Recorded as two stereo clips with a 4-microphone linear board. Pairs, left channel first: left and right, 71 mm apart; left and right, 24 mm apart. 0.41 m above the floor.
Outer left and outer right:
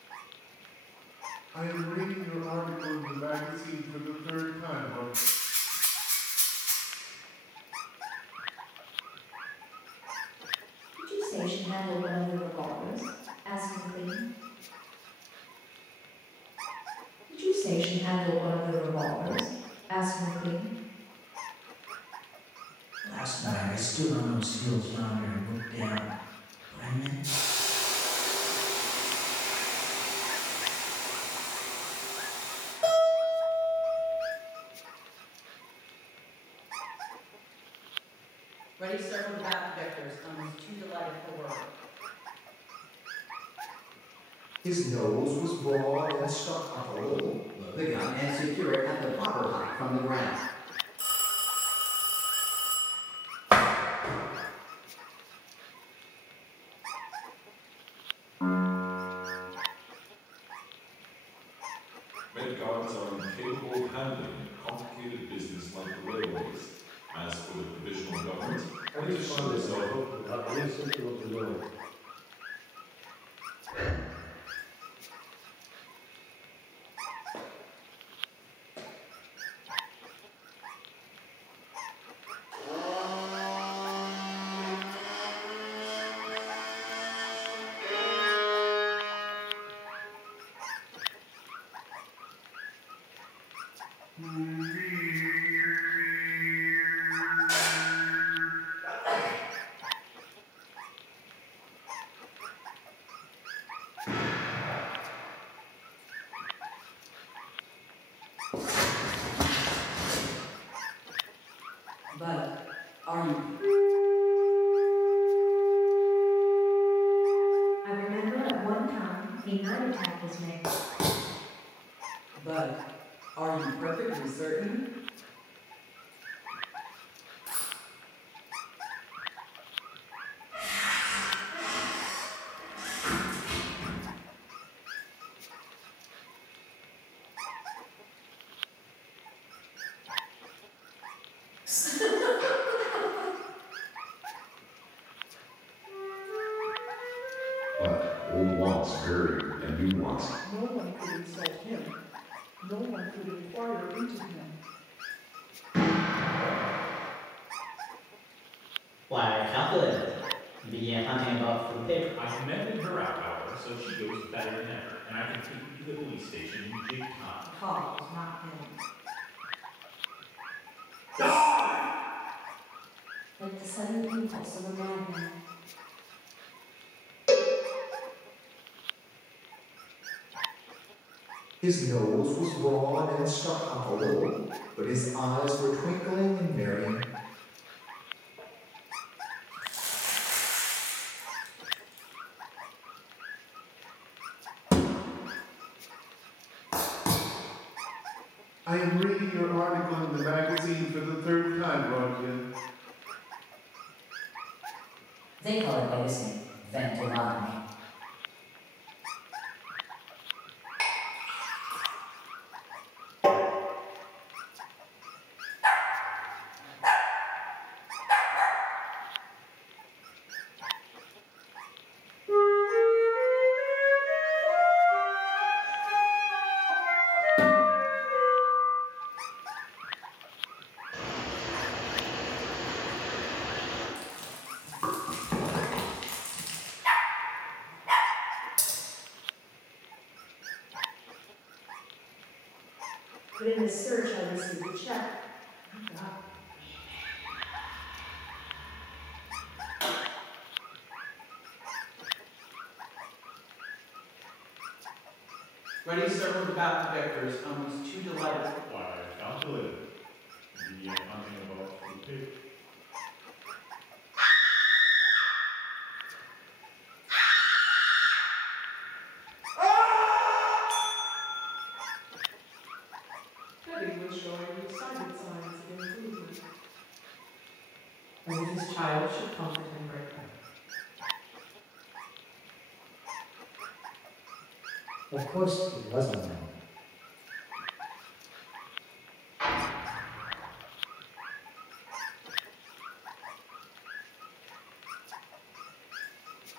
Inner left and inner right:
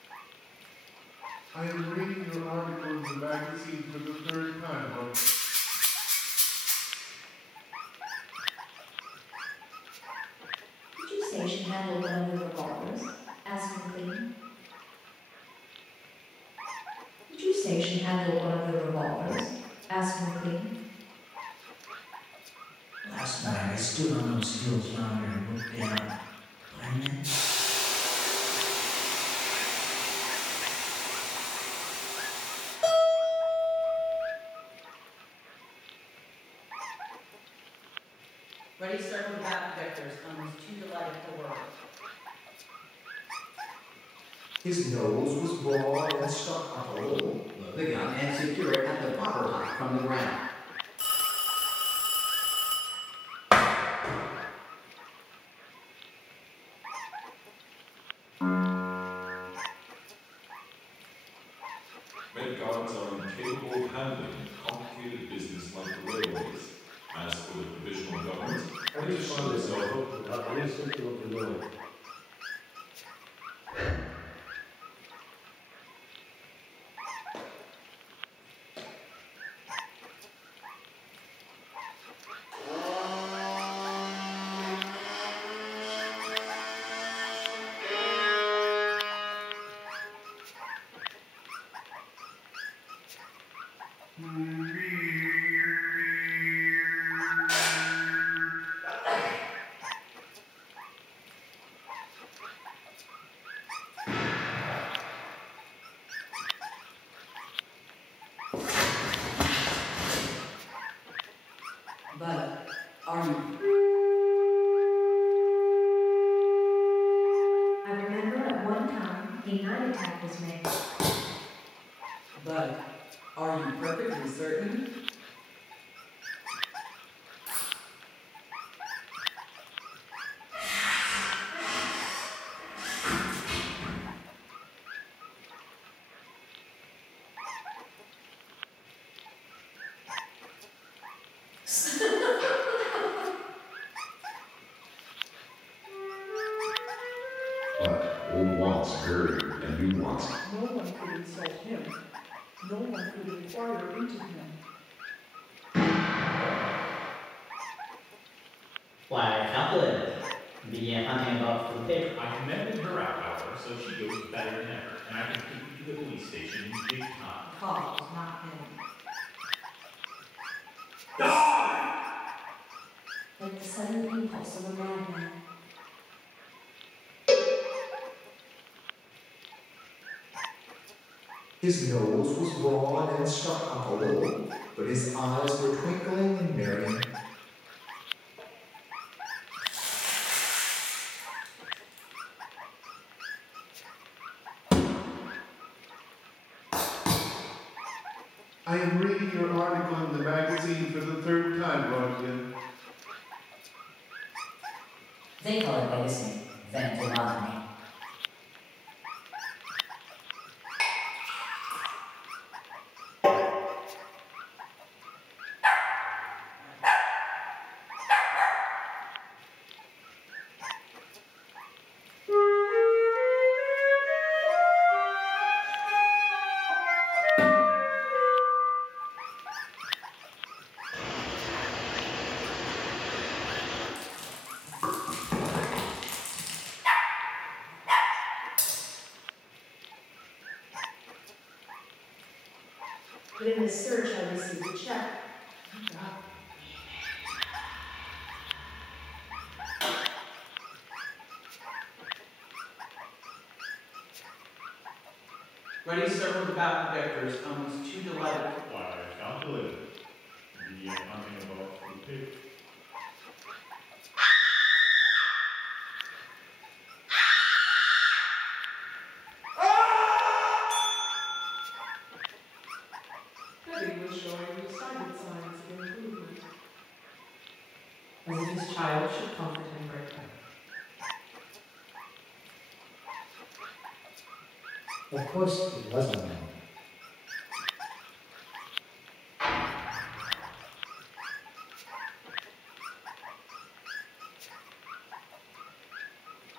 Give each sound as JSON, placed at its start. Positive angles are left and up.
{"t": 1.5, "sound": "a man speaking", "side_deg": 45, "distance_m": 1.1}
{"t": 5.1, "sound": "a rattle", "side_deg": -25, "distance_m": 1.4}
{"t": 11.0, "sound": "a woman speaking", "side_deg": -35, "distance_m": 1.3}
{"t": 17.3, "sound": "a woman speaking", "side_deg": -20, "distance_m": 1.9}
{"t": 23.0, "sound": "a man speaking", "side_deg": -5, "distance_m": 1.7}
{"t": 27.2, "sound": "a hiss", "side_deg": -60, "distance_m": 1.2}
{"t": 32.8, "sound": "a guitar", "side_deg": -30, "distance_m": 0.9}
{"t": 38.8, "sound": "a woman speaking", "side_deg": 5, "distance_m": 1.1}
{"t": 44.6, "sound": "a man speaking", "side_deg": 10, "distance_m": 0.9}
{"t": 47.6, "sound": "a man speaking", "side_deg": 50, "distance_m": 1.4}
{"t": 51.0, "sound": "a phone ringing", "side_deg": -35, "distance_m": 0.6}
{"t": 53.5, "sound": "a door slam", "side_deg": -25, "distance_m": 1.0}
{"t": 58.4, "sound": "a piano", "side_deg": 80, "distance_m": 0.6}
{"t": 62.3, "sound": "a man speaking", "side_deg": -10, "distance_m": 1.3}
{"t": 68.9, "sound": "a man speaking", "side_deg": 10, "distance_m": 1.1}
{"t": 73.7, "sound": "breathing", "side_deg": 25, "distance_m": 1.4}
{"t": 77.3, "sound": "footsteps", "side_deg": -30, "distance_m": 0.6}
{"t": 82.5, "sound": "a blender", "side_deg": 20, "distance_m": 1.4}
{"t": 87.8, "sound": "a violin", "side_deg": -25, "distance_m": 1.8}
{"t": 94.2, "sound": "singing", "side_deg": -65, "distance_m": 1.0}
{"t": 97.5, "sound": "dishes clattering", "side_deg": 45, "distance_m": 1.2}
{"t": 98.8, "sound": "a sneeze", "side_deg": -30, "distance_m": 2.0}
{"t": 104.1, "sound": "an explosion", "side_deg": 35, "distance_m": 0.9}
{"t": 108.5, "sound": "scissors", "side_deg": -70, "distance_m": 0.6}
{"t": 112.1, "sound": "a woman speaking", "side_deg": 25, "distance_m": 1.0}
{"t": 113.6, "sound": "a flute", "side_deg": -30, "distance_m": 0.7}
{"t": 117.8, "sound": "a woman speaking", "side_deg": -10, "distance_m": 0.8}
{"t": 120.6, "sound": "writing", "side_deg": -15, "distance_m": 0.6}
{"t": 122.4, "sound": "a woman speaking", "side_deg": 15, "distance_m": 1.1}
{"t": 127.5, "sound": "a dropped coin", "side_deg": -10, "distance_m": 1.6}
{"t": 130.5, "sound": "a cupboard door", "side_deg": 0, "distance_m": 1.9}
{"t": 141.7, "sound": "a giggle", "side_deg": -20, "distance_m": 1.9}
{"t": 145.9, "sound": "a flute", "side_deg": 35, "distance_m": 0.5}
{"t": 147.8, "sound": "a man speaking", "side_deg": -15, "distance_m": 1.2}
{"t": 150.4, "sound": "a woman speaking", "side_deg": -5, "distance_m": 0.9}
{"t": 155.7, "sound": "an explosion", "side_deg": -10, "distance_m": 1.5}
{"t": 159.1, "sound": "a man speaking", "side_deg": 5, "distance_m": 1.5}
{"t": 162.2, "sound": "a man speaking", "side_deg": -20, "distance_m": 0.7}
{"t": 167.4, "sound": "a woman speaking", "side_deg": 20, "distance_m": 0.9}
{"t": 171.2, "sound": "a shout", "side_deg": -25, "distance_m": 0.9}
{"t": 173.4, "sound": "a woman speaking", "side_deg": -5, "distance_m": 1.8}
{"t": 177.3, "sound": "a cowbell", "side_deg": 45, "distance_m": 1.1}
{"t": 181.6, "sound": "a man speaking", "side_deg": -15, "distance_m": 0.9}
{"t": 188.4, "sound": "crumpling", "side_deg": -45, "distance_m": 0.5}
{"t": 194.7, "sound": "a thud", "side_deg": -40, "distance_m": 0.8}
{"t": 196.7, "sound": "writing", "side_deg": 40, "distance_m": 0.7}
{"t": 198.7, "sound": "a man speaking", "side_deg": -30, "distance_m": 0.9}
{"t": 205.4, "sound": "a man speaking", "side_deg": -15, "distance_m": 1.9}
{"t": 210.8, "sound": "a clink", "side_deg": -20, "distance_m": 1.1}
{"t": 213.2, "sound": "tapping", "side_deg": -5, "distance_m": 1.5}
{"t": 215.6, "sound": "a dog barking", "side_deg": 55, "distance_m": 0.6}
{"t": 222.3, "sound": "a flute", "side_deg": 15, "distance_m": 1.1}
{"t": 227.4, "sound": "a guitar", "side_deg": 80, "distance_m": 0.8}
{"t": 230.9, "sound": "boiling", "side_deg": 20, "distance_m": 1.9}
{"t": 233.9, "sound": "chewing", "side_deg": 15, "distance_m": 0.6}
{"t": 236.8, "sound": "a dog barking", "side_deg": -20, "distance_m": 2.0}
{"t": 238.6, "sound": "scissors", "side_deg": -65, "distance_m": 0.6}
{"t": 243.4, "sound": "a woman speaking", "side_deg": 40, "distance_m": 1.4}
{"t": 246.2, "sound": "whispering", "side_deg": -25, "distance_m": 1.0}
{"t": 249.8, "sound": "a pop", "side_deg": 25, "distance_m": 1.7}
{"t": 255.8, "sound": "a woman speaking", "side_deg": -15, "distance_m": 1.2}
{"t": 258.7, "sound": "a man speaking", "side_deg": -20, "distance_m": 1.7}
{"t": 264.2, "sound": "a scream", "side_deg": -40, "distance_m": 1.0}
{"t": 270.7, "sound": "a bell", "side_deg": 5, "distance_m": 0.9}
{"t": 273.6, "sound": "a woman speaking", "side_deg": 0, "distance_m": 1.2}
{"t": 278.2, "sound": "a woman speaking", "side_deg": 5, "distance_m": 1.9}
{"t": 285.1, "sound": "a man speaking", "side_deg": -5, "distance_m": 0.9}
{"t": 289.4, "sound": "an explosion", "side_deg": 10, "distance_m": 1.6}